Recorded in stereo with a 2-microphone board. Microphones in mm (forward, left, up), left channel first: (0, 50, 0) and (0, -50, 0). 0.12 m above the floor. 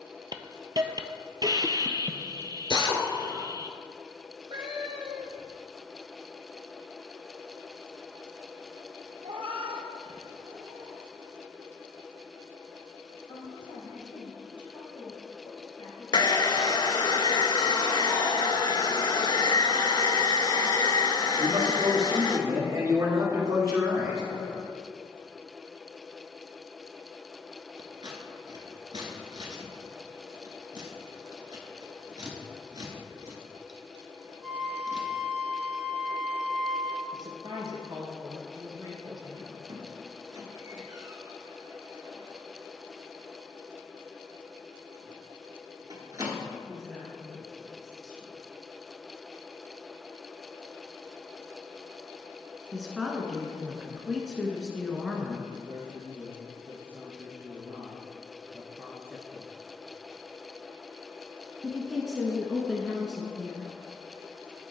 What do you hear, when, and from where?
0.3 s a hiss: 45° right (ahead or behind), 0.6 m
2.7 s a drill: 50° left (ahead or behind), 1.6 m
4.4 s a cat meowing: 55° right (ahead or behind), 1.5 m
9.2 s a cat meowing: 70° right (ahead or behind), 0.7 m
13.3 s a woman speaking: 50° left (ahead or behind), 1.8 m
16.1 s a hair dryer: 45° left (ahead or behind), 0.5 m
21.4 s a man speaking: 35° right (ahead or behind), 1.8 m
27.8 s scissors: 45° right (ahead or behind), 1.4 m
34.4 s a flute: 5° left (ahead or behind), 0.9 m
37.1 s a woman speaking: 45° right (ahead or behind), 2 m
39.7 s a squeak: 40° right (ahead or behind), 1.3 m
46.7 s a woman speaking: 5° left (ahead or behind), 2.5 m
52.7 s a woman speaking: 5° right (ahead or behind), 1.5 m
55.7 s a man speaking: 25° right (ahead or behind), 1.5 m
61.6 s a woman speaking: 5° left (ahead or behind), 1.1 m